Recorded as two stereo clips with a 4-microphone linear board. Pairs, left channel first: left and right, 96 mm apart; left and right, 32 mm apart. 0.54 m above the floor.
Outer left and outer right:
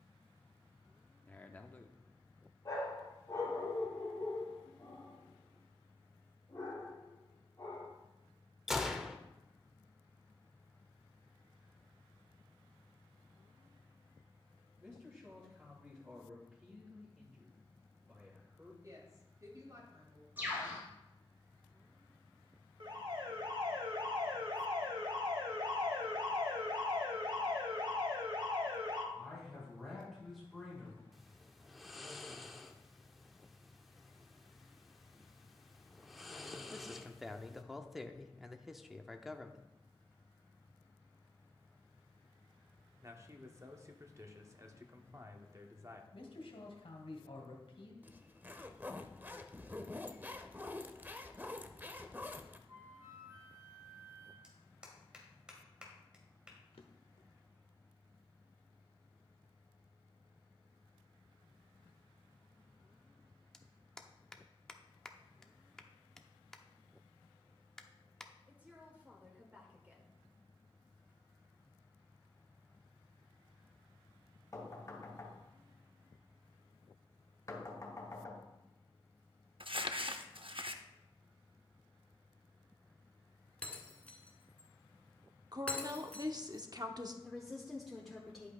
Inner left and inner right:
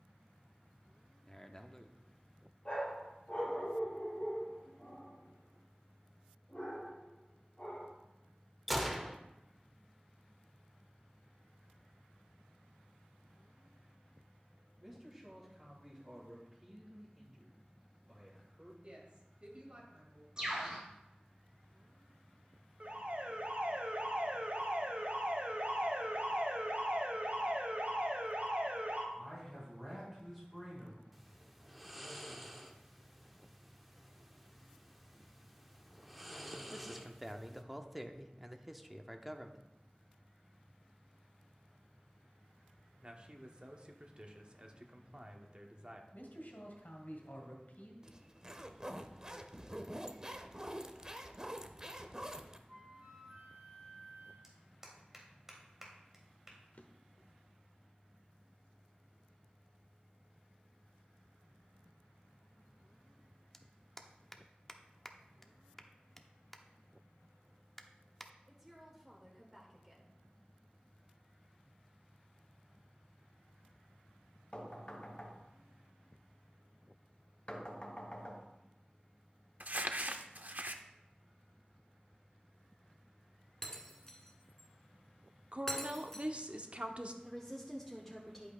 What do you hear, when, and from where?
1.3 s a man speaking: 15° left (ahead or behind), 0.7 m
2.6 s a dog barking: 35° left (ahead or behind), 3.5 m
8.7 s a gunshot: 5° right (ahead or behind), 0.8 m
14.8 s a man speaking: 20° right (ahead or behind), 2.5 m
18.8 s a woman speaking: 35° right (ahead or behind), 3 m
20.4 s a bird: 20° right (ahead or behind), 4 m
22.8 s an alarm: 55° right (ahead or behind), 1.5 m
29.1 s a man speaking: centre (ahead or behind), 5 m
31.1 s snoring: centre (ahead or behind), 0.8 m
36.7 s a man speaking: 5° right (ahead or behind), 0.7 m
43.0 s a man speaking: 30° right (ahead or behind), 1.0 m
46.1 s a man speaking: 65° left (ahead or behind), 2.5 m
48.0 s a zipper: 20° right (ahead or behind), 0.6 m
52.7 s a flute: 30° right (ahead or behind), 3 m
54.4 s a clap: 10° right (ahead or behind), 1.9 m
56.7 s a drawer: 70° left (ahead or behind), 0.9 m
63.5 s a clap: 5° left (ahead or behind), 0.7 m
68.5 s a woman speaking: 15° right (ahead or behind), 1.4 m
74.5 s knocking: 35° left (ahead or behind), 1.7 m
79.6 s crumpling: 60° right (ahead or behind), 0.6 m
83.6 s breaking glass: 10° left (ahead or behind), 1.7 m
85.5 s a woman speaking: 40° right (ahead or behind), 0.8 m
87.2 s a woman speaking: centre (ahead or behind), 1.2 m